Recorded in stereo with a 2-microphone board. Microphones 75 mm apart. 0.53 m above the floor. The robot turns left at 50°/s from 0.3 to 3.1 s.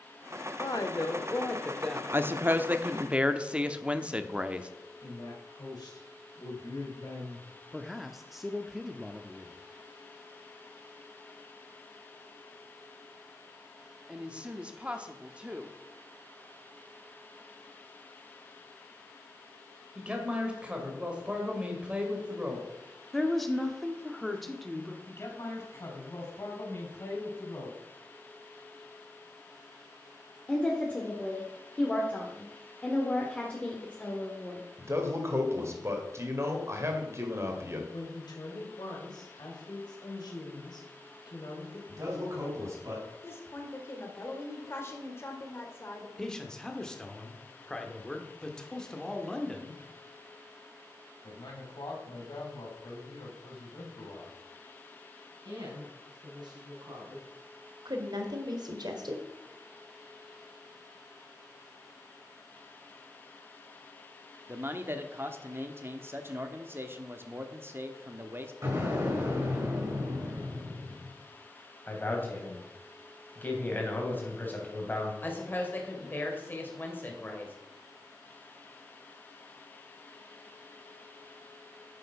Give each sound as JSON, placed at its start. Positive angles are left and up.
{"t": 0.6, "sound": "a woman speaking", "azimuth_deg": 75, "distance_m": 1.2}
{"t": 2.1, "sound": "a woman speaking", "azimuth_deg": -100, "distance_m": 0.7}
{"t": 5.0, "sound": "a man speaking", "side_deg": 65, "distance_m": 2.5}
{"t": 7.7, "sound": "a man speaking", "side_deg": -5, "distance_m": 0.6}
{"t": 14.1, "sound": "a woman speaking", "side_deg": -15, "distance_m": 1.0}
{"t": 19.9, "sound": "a man speaking", "side_deg": -15, "distance_m": 2.5}
{"t": 23.1, "sound": "a woman speaking", "side_deg": 0, "distance_m": 1.3}
{"t": 25.1, "sound": "a man speaking", "side_deg": 40, "distance_m": 4.0}
{"t": 30.5, "sound": "a woman speaking", "side_deg": 20, "distance_m": 1.5}
{"t": 34.8, "sound": "a man speaking", "side_deg": -35, "distance_m": 2.0}
{"t": 37.9, "sound": "a woman speaking", "side_deg": 65, "distance_m": 2.5}
{"t": 41.9, "sound": "a man speaking", "side_deg": -45, "distance_m": 6.0}
{"t": 43.2, "sound": "a woman speaking", "side_deg": 35, "distance_m": 2.0}
{"t": 46.2, "sound": "a man speaking", "side_deg": 10, "distance_m": 1.4}
{"t": 51.2, "sound": "a man speaking", "side_deg": 75, "distance_m": 3.0}
{"t": 55.5, "sound": "a woman speaking", "side_deg": -75, "distance_m": 4.0}
{"t": 57.9, "sound": "a woman speaking", "side_deg": -65, "distance_m": 1.4}
{"t": 64.5, "sound": "a man speaking", "side_deg": -30, "distance_m": 1.0}
{"t": 68.6, "sound": "an explosion", "side_deg": -35, "distance_m": 5.0}
{"t": 71.9, "sound": "a man speaking", "side_deg": 25, "distance_m": 3.0}
{"t": 75.2, "sound": "a woman speaking", "side_deg": 30, "distance_m": 2.5}